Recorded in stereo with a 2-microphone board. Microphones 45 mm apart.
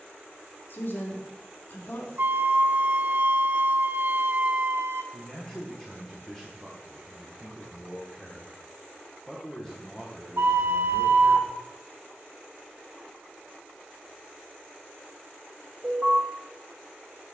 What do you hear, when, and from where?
0.7 s a woman speaking: 55° left (ahead or behind), 2.5 m
2.2 s a flute: 55° right (ahead or behind), 0.8 m
5.1 s a man speaking: 15° left (ahead or behind), 1.5 m
10.4 s a flute: 65° right (ahead or behind), 0.9 m
15.8 s an alarm: 25° right (ahead or behind), 2.5 m